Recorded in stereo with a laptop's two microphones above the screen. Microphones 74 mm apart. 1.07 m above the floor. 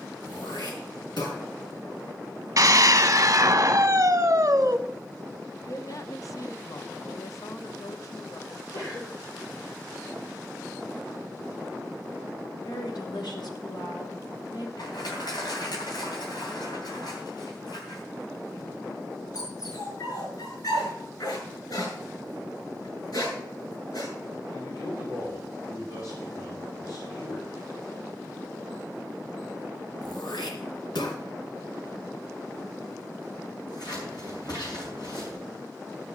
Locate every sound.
0.2 s throat clearing: 75° left (ahead or behind), 5 m
2.6 s a scream: 45° right (ahead or behind), 1.1 m
5.6 s a woman speaking: 50° left (ahead or behind), 1.0 m
8.5 s a sneeze: 65° left (ahead or behind), 3 m
12.7 s a woman speaking: 80° left, 2.5 m
14.8 s crushing: 70° left (ahead or behind), 3 m
19.3 s a dog barking: 55° left (ahead or behind), 7.5 m
24.5 s a man speaking: 60° left (ahead or behind), 6 m
30.0 s throat clearing: 75° left (ahead or behind), 3 m
33.7 s scissors: 70° left (ahead or behind), 6.5 m